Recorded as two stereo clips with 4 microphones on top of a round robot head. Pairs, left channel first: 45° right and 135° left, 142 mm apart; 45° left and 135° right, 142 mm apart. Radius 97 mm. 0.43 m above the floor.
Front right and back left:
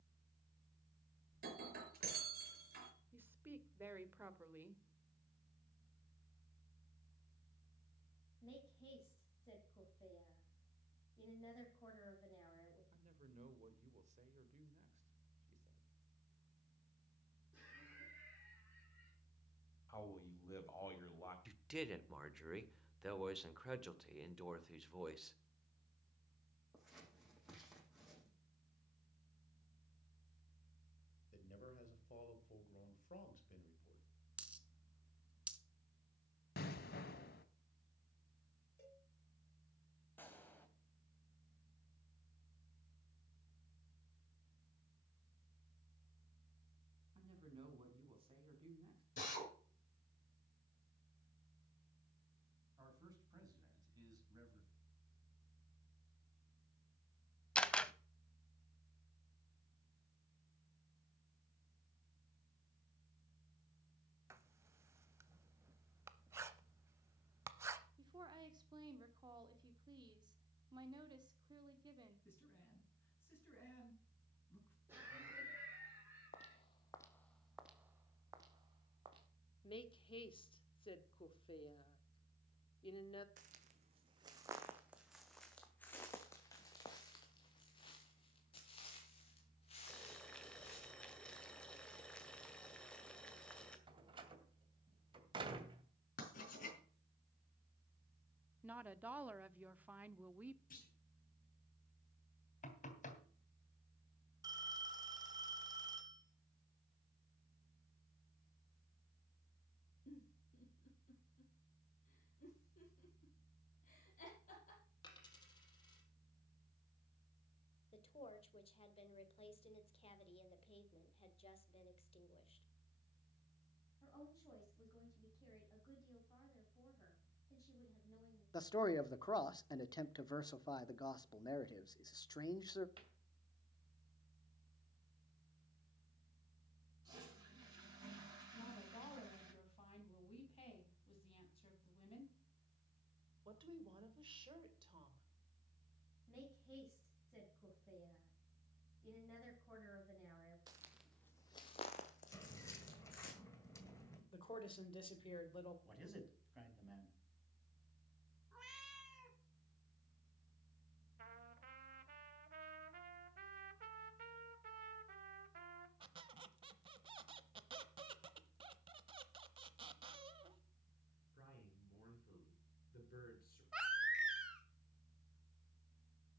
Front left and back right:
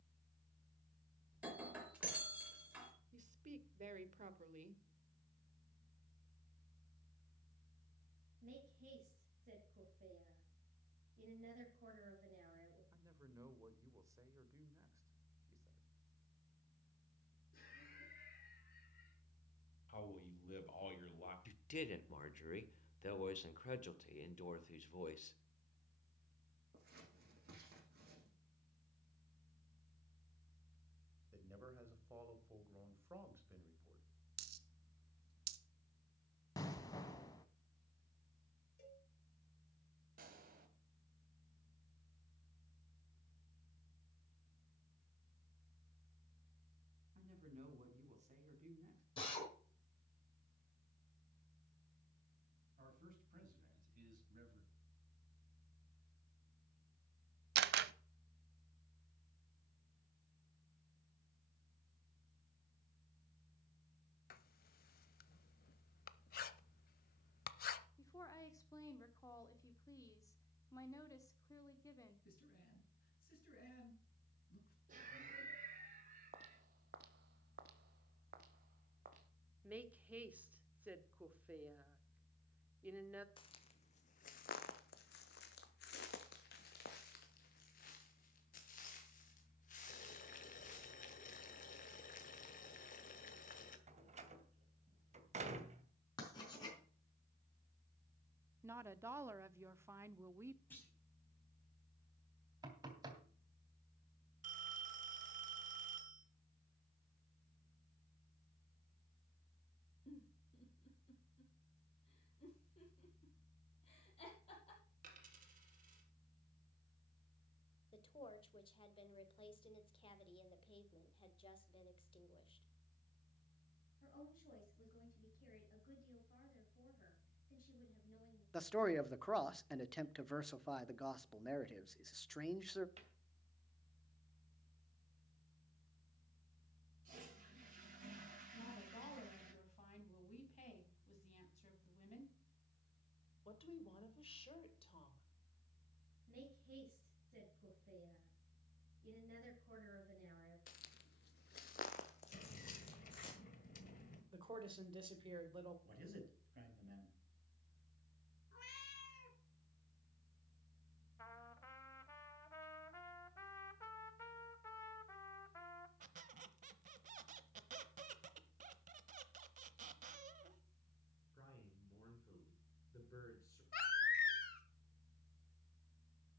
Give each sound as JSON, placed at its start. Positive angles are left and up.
{"t": 1.3, "sound": "breaking glass", "azimuth_deg": 145, "distance_m": 5.0}
{"t": 3.1, "sound": "a woman speaking", "azimuth_deg": -150, "distance_m": 1.3}
{"t": 8.4, "sound": "a woman speaking", "azimuth_deg": -115, "distance_m": 3.0}
{"t": 12.9, "sound": "a man speaking", "azimuth_deg": 160, "distance_m": 1.8}
{"t": 17.5, "sound": "laughter", "azimuth_deg": 45, "distance_m": 5.0}
{"t": 19.9, "sound": "a man speaking", "azimuth_deg": 25, "distance_m": 2.5}
{"t": 21.4, "sound": "a man speaking", "azimuth_deg": 50, "distance_m": 1.3}
{"t": 26.7, "sound": "scissors", "azimuth_deg": -135, "distance_m": 5.0}
{"t": 31.3, "sound": "a man speaking", "azimuth_deg": -65, "distance_m": 2.5}
{"t": 34.4, "sound": "a dropped coin", "azimuth_deg": -140, "distance_m": 0.9}
{"t": 36.6, "sound": "an explosion", "azimuth_deg": -25, "distance_m": 0.7}
{"t": 38.8, "sound": "a cowbell", "azimuth_deg": 30, "distance_m": 6.0}
{"t": 40.2, "sound": "a gunshot", "azimuth_deg": -120, "distance_m": 2.0}
{"t": 47.1, "sound": "a man speaking", "azimuth_deg": -175, "distance_m": 4.5}
{"t": 49.2, "sound": "a drill", "azimuth_deg": -10, "distance_m": 6.0}
{"t": 52.8, "sound": "a man speaking", "azimuth_deg": -160, "distance_m": 6.0}
{"t": 57.5, "sound": "a camera shutter", "azimuth_deg": -125, "distance_m": 0.5}
{"t": 64.3, "sound": "writing", "azimuth_deg": 65, "distance_m": 0.7}
{"t": 68.0, "sound": "a woman speaking", "azimuth_deg": 100, "distance_m": 1.6}
{"t": 72.2, "sound": "a man speaking", "azimuth_deg": 30, "distance_m": 6.5}
{"t": 74.9, "sound": "laughter", "azimuth_deg": -150, "distance_m": 2.5}
{"t": 76.3, "sound": "footsteps", "azimuth_deg": -85, "distance_m": 1.2}
{"t": 79.6, "sound": "a woman speaking", "azimuth_deg": -65, "distance_m": 1.4}
{"t": 83.4, "sound": "footsteps", "azimuth_deg": 100, "distance_m": 1.1}
{"t": 89.9, "sound": "boiling", "azimuth_deg": 40, "distance_m": 2.0}
{"t": 93.9, "sound": "a door slam", "azimuth_deg": -170, "distance_m": 2.5}
{"t": 96.2, "sound": "writing", "azimuth_deg": -20, "distance_m": 5.0}
{"t": 98.6, "sound": "a woman speaking", "azimuth_deg": -165, "distance_m": 0.8}
{"t": 100.7, "sound": "a clunk", "azimuth_deg": -30, "distance_m": 4.0}
{"t": 102.6, "sound": "knocking", "azimuth_deg": -75, "distance_m": 3.0}
{"t": 104.4, "sound": "a phone ringing", "azimuth_deg": -160, "distance_m": 3.0}
{"t": 110.1, "sound": "a giggle", "azimuth_deg": -5, "distance_m": 5.5}
{"t": 115.0, "sound": "a dropped coin", "azimuth_deg": -105, "distance_m": 4.0}
{"t": 117.9, "sound": "a woman speaking", "azimuth_deg": -5, "distance_m": 1.8}
{"t": 124.0, "sound": "a woman speaking", "azimuth_deg": 25, "distance_m": 4.0}
{"t": 128.5, "sound": "a man speaking", "azimuth_deg": -40, "distance_m": 0.8}
{"t": 133.0, "sound": "a cupboard door", "azimuth_deg": -175, "distance_m": 2.5}
{"t": 137.1, "sound": "a toilet flushing", "azimuth_deg": -165, "distance_m": 5.0}
{"t": 138.5, "sound": "a woman speaking", "azimuth_deg": 5, "distance_m": 4.0}
{"t": 143.4, "sound": "a woman speaking", "azimuth_deg": 85, "distance_m": 2.5}
{"t": 146.3, "sound": "a woman speaking", "azimuth_deg": -130, "distance_m": 4.5}
{"t": 150.7, "sound": "footsteps", "azimuth_deg": 70, "distance_m": 0.8}
{"t": 152.3, "sound": "keys jangling", "azimuth_deg": 25, "distance_m": 1.8}
{"t": 154.3, "sound": "a man speaking", "azimuth_deg": -90, "distance_m": 2.5}
{"t": 155.8, "sound": "a man speaking", "azimuth_deg": -140, "distance_m": 4.5}
{"t": 158.5, "sound": "a cat meowing", "azimuth_deg": 50, "distance_m": 2.0}
{"t": 161.2, "sound": "a trumpet", "azimuth_deg": 115, "distance_m": 1.3}
{"t": 166.0, "sound": "a squeak", "azimuth_deg": -170, "distance_m": 0.9}
{"t": 171.3, "sound": "a man speaking", "azimuth_deg": -25, "distance_m": 7.0}
{"t": 173.7, "sound": "a baby crying", "azimuth_deg": 50, "distance_m": 1.5}